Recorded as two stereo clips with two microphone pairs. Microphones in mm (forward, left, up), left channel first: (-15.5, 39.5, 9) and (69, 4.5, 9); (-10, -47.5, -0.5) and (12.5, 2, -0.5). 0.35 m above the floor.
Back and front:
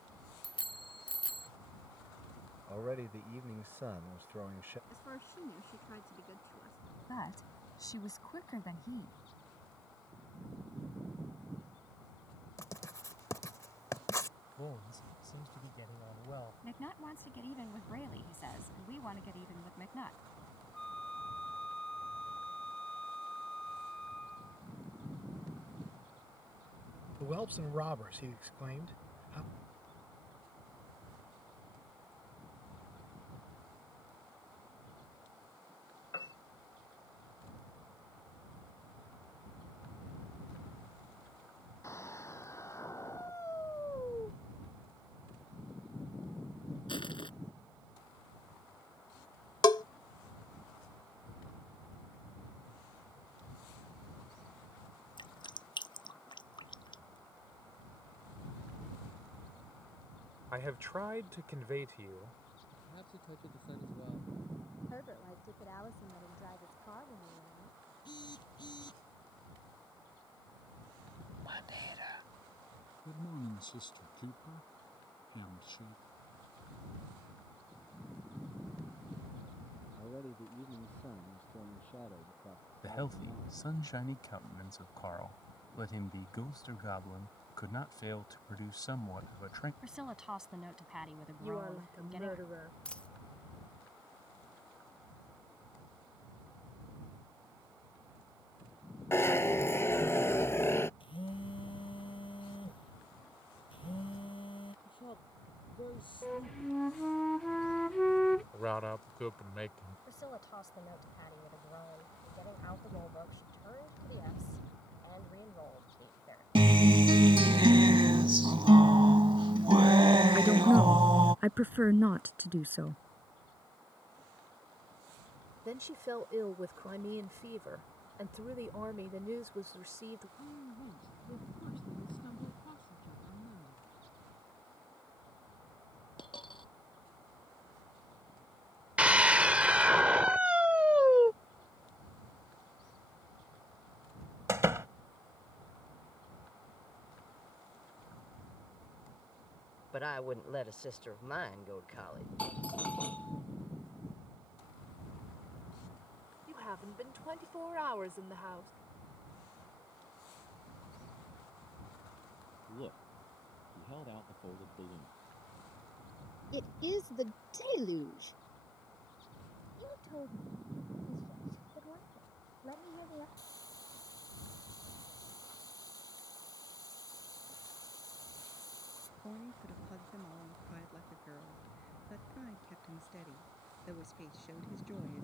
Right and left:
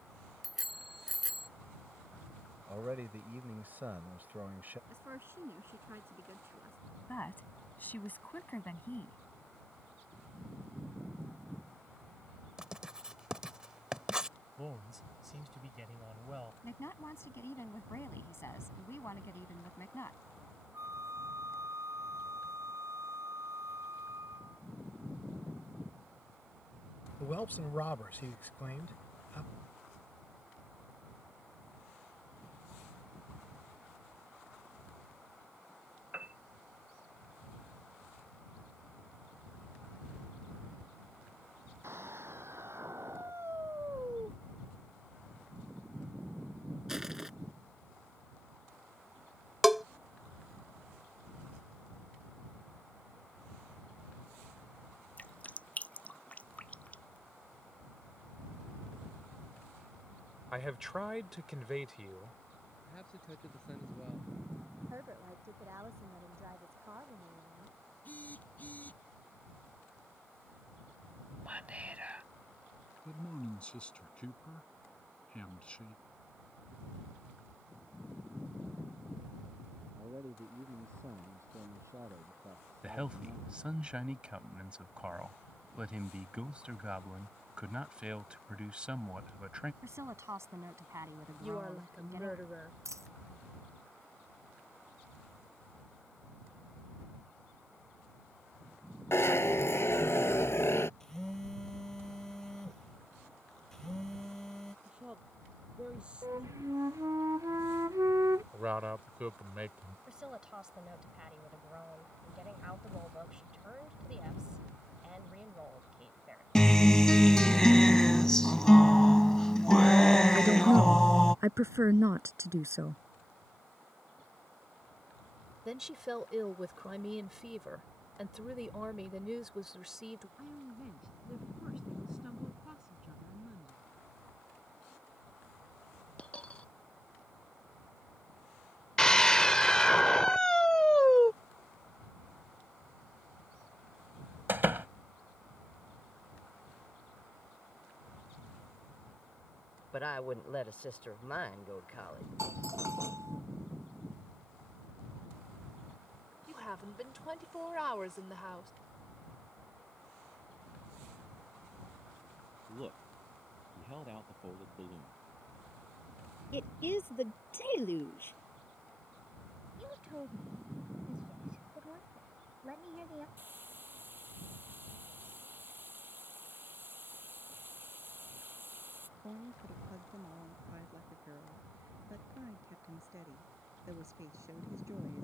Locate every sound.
0.4 s a bicycle bell: 150° left
2.7 s a man speaking: 30° left
4.9 s a woman speaking: 100° left
7.1 s a woman speaking: 165° right
12.6 s writing: 135° left
14.6 s a man speaking: 150° left
16.6 s a woman speaking: 140° right
20.7 s a flute: 75° left
27.2 s a man speaking: 85° right
36.1 s a piano: 125° left
41.8 s a scream: 100° left
46.9 s crushing: 145° left
49.6 s a bell: 155° left
55.2 s dripping: 175° right
60.5 s a man speaking: 10° right
62.9 s a man speaking: 175° left
64.9 s a woman speaking: 100° left
68.0 s a phone buzzing: 170° right
71.5 s whispering: 5° left
73.0 s a man speaking: straight behind
80.0 s a man speaking: 85° left
82.8 s a man speaking: 130° left
89.8 s a woman speaking: 60° left
91.4 s a woman speaking: 25° right
92.8 s a dropped coin: 80° left
99.1 s a zipper: 140° right
101.0 s a phone buzzing: 165° left
104.8 s a woman speaking: 135° left
106.2 s a flute: 75° left
108.5 s a man speaking: 85° left
110.1 s a woman speaking: 135° left
116.5 s a guitar: 40° right
120.3 s a woman speaking: 45° left
125.7 s a woman speaking: 10° right
130.4 s a woman speaking: 140° left
136.2 s a dropped coin: straight behind
139.0 s a scream: 70° right
144.5 s a door slam: 30° left
149.9 s a woman speaking: 135° right
152.4 s a doorbell: 85° left
156.5 s a woman speaking: 45° right
162.7 s a man speaking: 145° left
166.5 s a woman speaking: 155° right
169.8 s a woman speaking: 135° left
173.4 s frying: 115° left
179.2 s a woman speaking: 70° left